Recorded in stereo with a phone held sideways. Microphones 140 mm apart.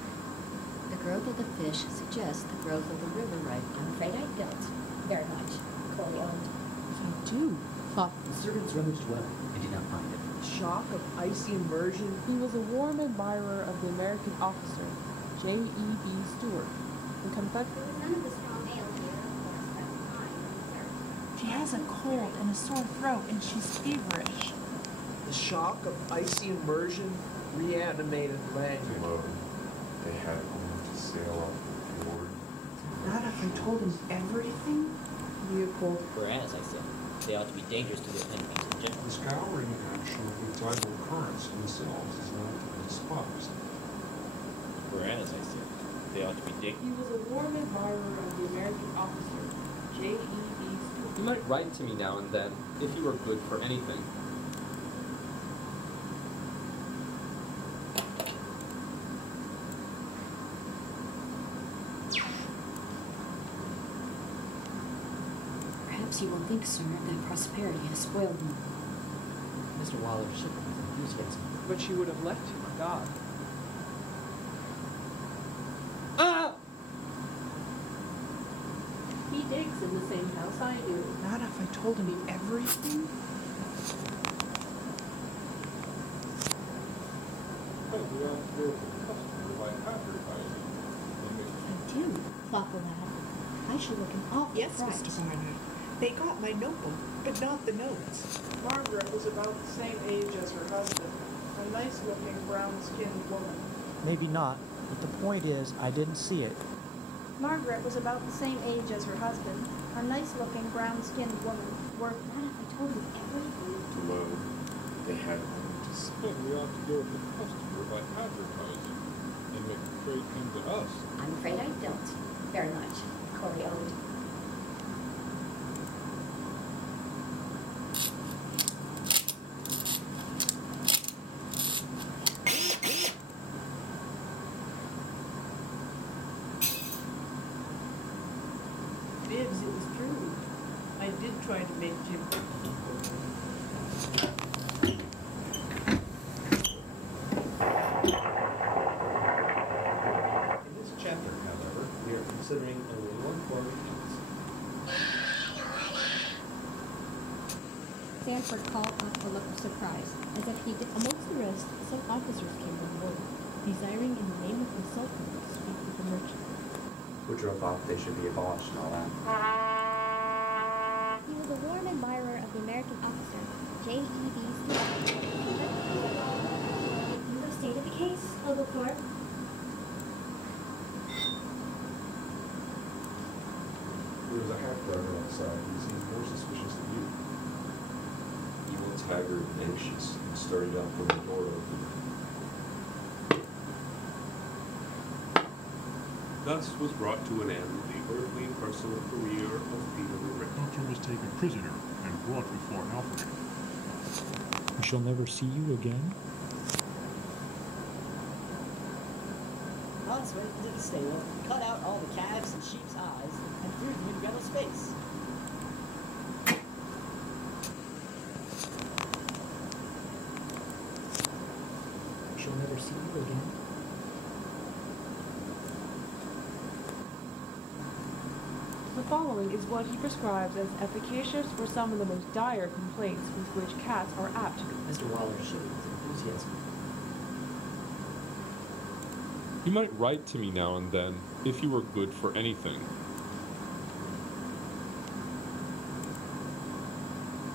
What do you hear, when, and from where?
0.9 s a woman speaking: centre (ahead or behind), 1.5 m
3.7 s a woman speaking: 40° right (ahead or behind), 1.7 m
6.9 s a woman speaking: 35° right (ahead or behind), 0.6 m
8.3 s a man speaking: 10° left (ahead or behind), 2.5 m
10.4 s a woman speaking: 15° left (ahead or behind), 1.4 m
12.3 s a woman speaking: 30° right (ahead or behind), 0.7 m
17.8 s a woman speaking: 20° right (ahead or behind), 6.5 m
21.4 s a woman speaking: 10° left (ahead or behind), 1.6 m
25.3 s a woman speaking: 35° left (ahead or behind), 1.7 m
28.8 s a man speaking: 25° right (ahead or behind), 5.5 m
33.0 s a woman speaking: 15° right (ahead or behind), 3.5 m
36.2 s a man speaking: 45° left (ahead or behind), 1.6 m
39.0 s a man speaking: 25° right (ahead or behind), 5.5 m
44.9 s a man speaking: 60° left (ahead or behind), 1.7 m
46.8 s a woman speaking: 70° right (ahead or behind), 3 m
51.2 s a man speaking: 35° left (ahead or behind), 1.6 m
58.0 s a drawer: 45° right (ahead or behind), 0.6 m
62.1 s a bird: 55° right (ahead or behind), 1.7 m
65.9 s a woman speaking: 70° left (ahead or behind), 2.5 m
69.8 s a man speaking: 35° left (ahead or behind), 2.5 m
71.6 s a woman speaking: 5° right (ahead or behind), 0.9 m
76.2 s a scream: 35° left (ahead or behind), 1.5 m
79.3 s a woman speaking: 15° left (ahead or behind), 3.5 m
81.2 s a woman speaking: 5° right (ahead or behind), 0.7 m
82.7 s writing: 10° right (ahead or behind), 0.9 m
87.9 s a man speaking: 25° left (ahead or behind), 2.5 m
91.6 s a woman speaking: 60° left (ahead or behind), 1.2 m
94.5 s a woman speaking: 75° right (ahead or behind), 1.4 m
98.6 s a woman speaking: 25° right (ahead or behind), 4.5 m
104.0 s a man speaking: 30° right (ahead or behind), 0.5 m
107.4 s a woman speaking: 25° left (ahead or behind), 1.7 m
112.3 s a woman speaking: 35° left (ahead or behind), 1.8 m
113.9 s a man speaking: 75° left (ahead or behind), 1.8 m
116.2 s a man speaking: 50° left (ahead or behind), 1.4 m
121.2 s a woman speaking: 5° right (ahead or behind), 4 m
127.9 s a camera shutter: 35° right (ahead or behind), 0.7 m
132.5 s a drill: 60° right (ahead or behind), 1.1 m
136.6 s breaking glass: 60° left (ahead or behind), 3.5 m
139.2 s a woman speaking: 90° left, 2 m
142.3 s footsteps: 55° right (ahead or behind), 2.5 m; by 148.3 s 35° left (ahead or behind), 1.9 m
147.6 s chopping: 50° right (ahead or behind), 3 m
150.6 s a man speaking: 70° right (ahead or behind), 2 m
154.9 s a shout: 35° left (ahead or behind), 3 m
158.2 s a woman speaking: 40° left (ahead or behind), 1.0 m
160.9 s a woman speaking: 70° left (ahead or behind), 1.4 m
167.3 s a man speaking: 20° left (ahead or behind), 3 m
169.2 s a trumpet: 20° left (ahead or behind), 2.5 m
171.3 s a woman speaking: 70° right (ahead or behind), 0.7 m
174.7 s an alarm: 25° left (ahead or behind), 2 m
177.3 s a woman speaking: 65° right (ahead or behind), 5 m
181.1 s cutlery clinking: 5° left (ahead or behind), 2 m
184.3 s a man speaking: 35° right (ahead or behind), 4.5 m
188.7 s a man speaking: 45° right (ahead or behind), 5.5 m
191.1 s a clap: 10° right (ahead or behind), 1.7 m
196.4 s a man speaking: centre (ahead or behind), 2.5 m
200.6 s a man speaking: centre (ahead or behind), 1.3 m
204.8 s a man speaking: 55° right (ahead or behind), 0.6 m
210.1 s a man speaking: 50° left (ahead or behind), 1.5 m
216.5 s hammering: 10° left (ahead or behind), 3.5 m
222.3 s a man speaking: 75° left (ahead or behind), 2 m
228.9 s a woman speaking: 10° left (ahead or behind), 1.4 m
234.8 s a man speaking: 25° right (ahead or behind), 4 m
239.7 s a man speaking: 50° right (ahead or behind), 0.5 m